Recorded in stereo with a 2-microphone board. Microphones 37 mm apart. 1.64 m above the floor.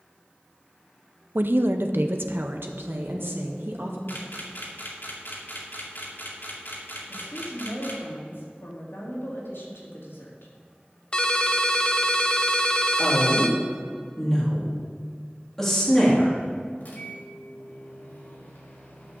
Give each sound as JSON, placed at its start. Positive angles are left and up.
{"t": 1.4, "sound": "a woman speaking", "side_deg": -60, "distance_m": 0.6}
{"t": 4.1, "sound": "a camera shutter", "side_deg": 65, "distance_m": 2.5}
{"t": 7.1, "sound": "a woman speaking", "side_deg": 85, "distance_m": 3.5}
{"t": 11.1, "sound": "a ringtone", "side_deg": 25, "distance_m": 0.9}
{"t": 13.0, "sound": "a woman speaking", "side_deg": 5, "distance_m": 4.0}
{"t": 16.8, "sound": "a microwave", "side_deg": 50, "distance_m": 3.0}